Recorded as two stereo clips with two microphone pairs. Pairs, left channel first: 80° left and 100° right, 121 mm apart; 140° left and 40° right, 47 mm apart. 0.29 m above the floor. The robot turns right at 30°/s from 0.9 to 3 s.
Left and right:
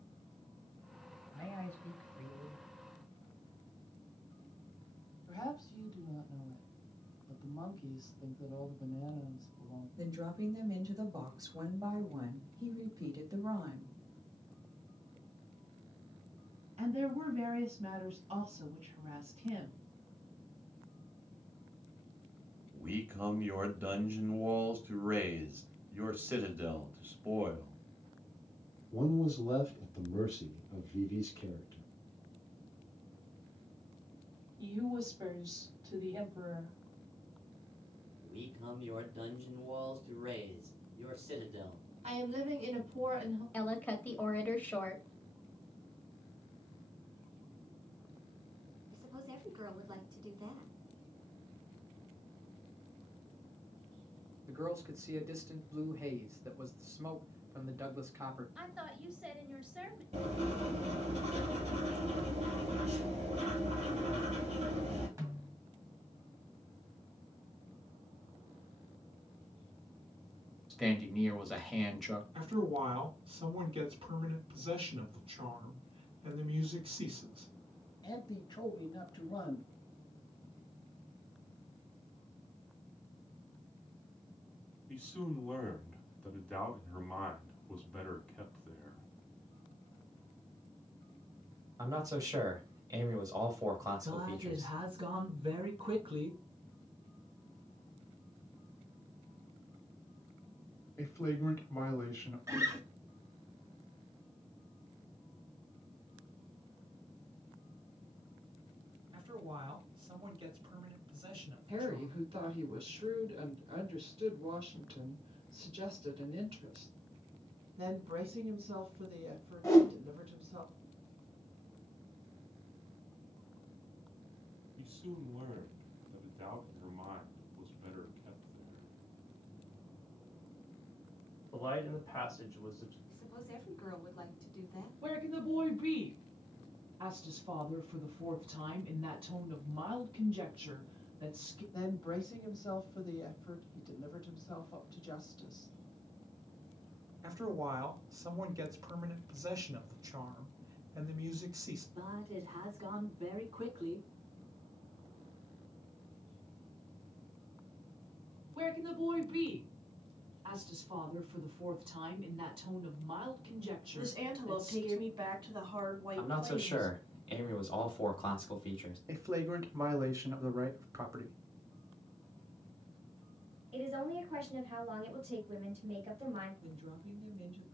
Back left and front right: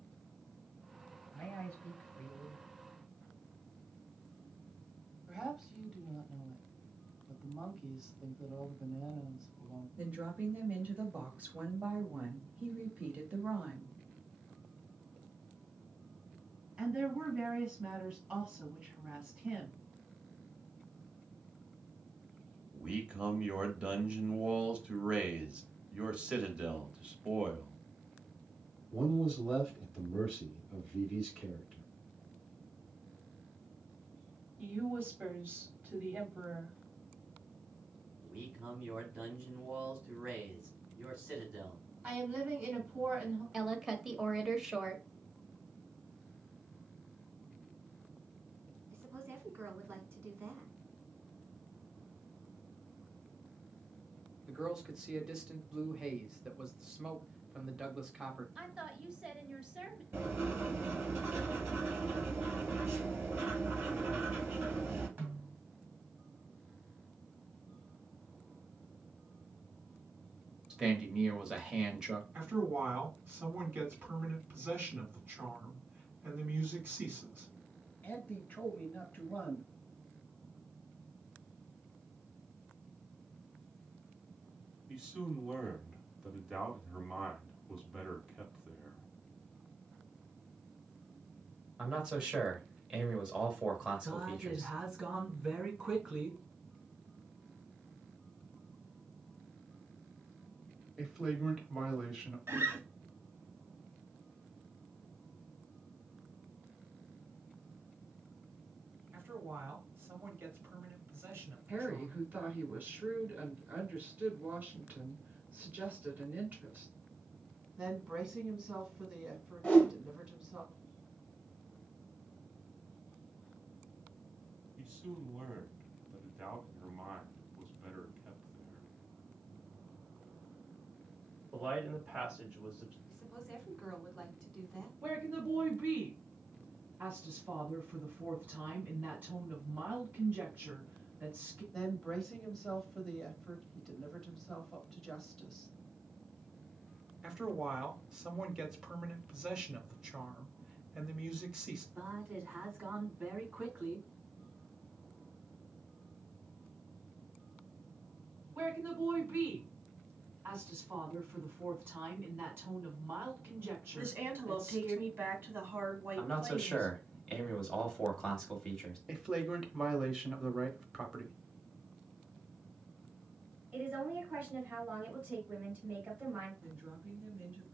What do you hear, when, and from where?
1.3 s a man speaking: 135° left, 1.0 m; by 2.6 s 175° left, 1.0 m
5.3 s a woman speaking: 35° left, 1.2 m
10.0 s a woman speaking: 70° right, 1.2 m
16.8 s a woman speaking: 100° right, 3 m
22.7 s a man speaking: 55° right, 1.0 m
28.9 s a man speaking: 45° left, 1.4 m
34.6 s a woman speaking: 55° right, 2 m
38.2 s a man speaking: 90° right, 2.5 m
42.0 s a woman speaking: 85° right, 2.5 m
43.5 s a woman speaking: 25° left, 0.9 m
48.9 s a woman speaking: 55° right, 2 m
54.5 s a man speaking: 90° right, 0.9 m
58.5 s a woman speaking: 40° right, 0.9 m
60.1 s writing: 75° right, 2.5 m
65.2 s a snare drum: 50° right, 2.0 m
70.7 s a man speaking: 15° right, 1.0 m
72.3 s a man speaking: 70° right, 2.5 m
78.0 s a man speaking: 115° left, 2 m
84.9 s a man speaking: 10° left, 1.5 m
91.8 s a man speaking: 85° right, 1.7 m
94.0 s a man speaking: 100° right, 2 m
101.0 s a man speaking: 35° left, 1.5 m
102.5 s a guitar: 40° right, 0.9 m
109.1 s a man speaking: 60° right, 1.9 m
111.7 s a woman speaking: 75° right, 2.5 m
117.8 s a woman speaking: 100° right, 2 m
119.6 s a whoosh: 95° left, 1.2 m
124.8 s a man speaking: 95° right, 1.6 m
131.5 s a man speaking: 35° left, 1.3 m
133.1 s a woman speaking: 65° left, 1.7 m
135.0 s a woman speaking: 75° right, 1.9 m
141.7 s a woman speaking: 60° left, 1.2 m
147.2 s a man speaking: 95° right, 1.0 m
151.9 s a man speaking: 90° right, 2.5 m
158.6 s a woman speaking: 70° right, 2.5 m
164.0 s a woman speaking: 60° right, 2 m
166.2 s a man speaking: 70° left, 1.3 m
169.1 s a man speaking: 95° right, 1.0 m
173.7 s a woman speaking: 85° right, 2 m
176.6 s a woman speaking: 75° right, 2.5 m